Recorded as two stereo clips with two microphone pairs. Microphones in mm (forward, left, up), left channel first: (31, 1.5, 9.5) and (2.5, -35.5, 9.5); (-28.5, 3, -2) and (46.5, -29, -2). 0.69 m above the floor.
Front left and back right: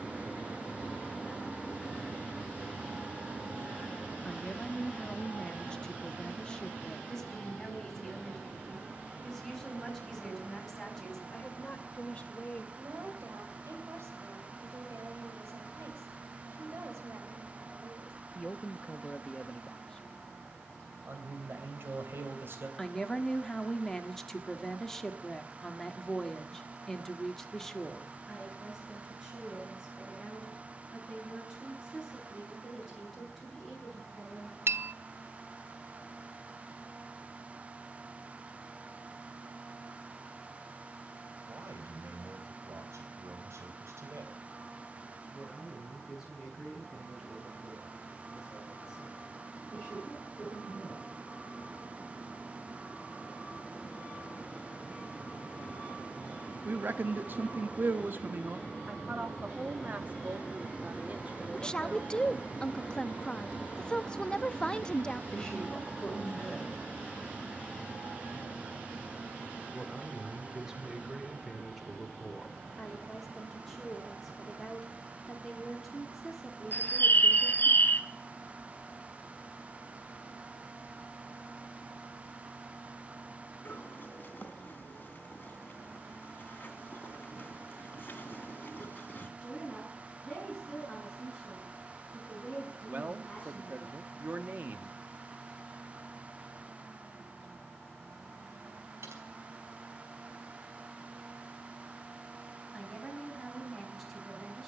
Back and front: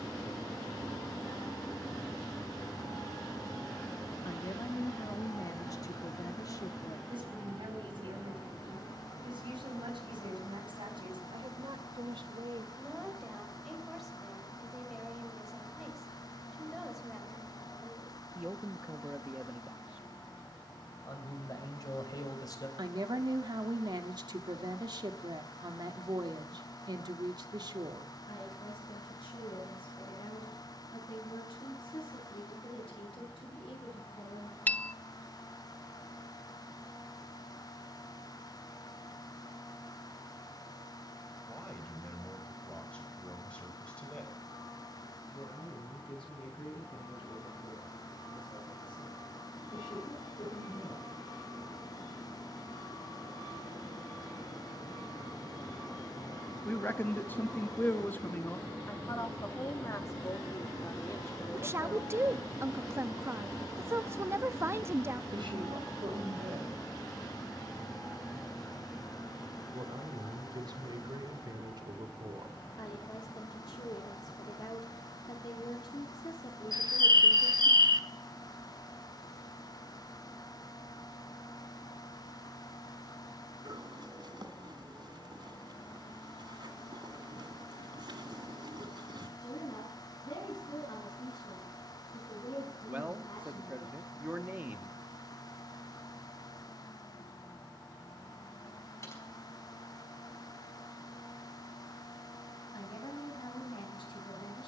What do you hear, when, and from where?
4.2 s a woman speaking: 120° left, 1.0 m
7.1 s a woman speaking: 35° right, 5 m
11.3 s a woman speaking: 15° right, 2.5 m
12.8 s a woman speaking: 110° right, 4 m
18.4 s a man speaking: straight ahead, 0.6 m
21.1 s a man speaking: 165° right, 3 m
22.8 s a woman speaking: 30° right, 1.5 m
28.3 s a woman speaking: 145° left, 10 m
34.7 s a bell: 135° right, 0.6 m
41.5 s a man speaking: 130° right, 4.5 m
45.3 s a man speaking: 150° left, 6.5 m
49.7 s a woman speaking: 155° left, 9 m
56.6 s a man speaking: 145° right, 0.7 m
58.9 s a woman speaking: 170° right, 1.5 m
61.5 s a woman speaking: 10° right, 0.5 m
65.3 s a woman speaking: 20° right, 3 m
69.7 s a man speaking: 50° right, 2.5 m
72.8 s a woman speaking: 140° left, 1.8 m
76.7 s a bird: straight ahead, 1.0 m
83.7 s a bird: straight ahead, 2 m
89.4 s a woman speaking: 135° left, 8 m
92.9 s a man speaking: 85° right, 1.2 m
99.0 s typing on a keyboard: 150° right, 4.5 m
102.7 s a woman speaking: 145° left, 5 m